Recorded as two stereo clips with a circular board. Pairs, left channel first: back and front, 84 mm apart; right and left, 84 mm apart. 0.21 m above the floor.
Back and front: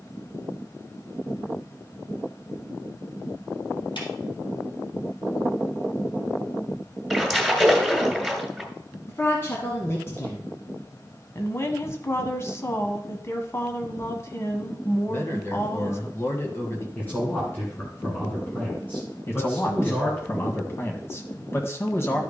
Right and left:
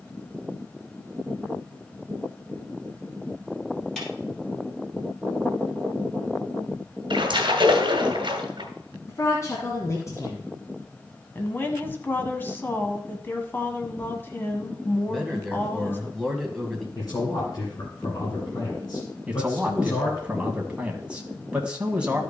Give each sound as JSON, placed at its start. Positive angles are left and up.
{"t": 4.0, "sound": "a snare drum", "azimuth_deg": -170, "distance_m": 3.0}
{"t": 7.1, "sound": "a splash", "azimuth_deg": 90, "distance_m": 1.7}
{"t": 9.1, "sound": "a woman speaking", "azimuth_deg": -130, "distance_m": 1.6}
{"t": 11.3, "sound": "a woman speaking", "azimuth_deg": -140, "distance_m": 1.3}
{"t": 15.1, "sound": "a man speaking", "azimuth_deg": -175, "distance_m": 1.8}
{"t": 16.9, "sound": "a man speaking", "azimuth_deg": -115, "distance_m": 2.5}
{"t": 19.3, "sound": "a man speaking", "azimuth_deg": 160, "distance_m": 1.6}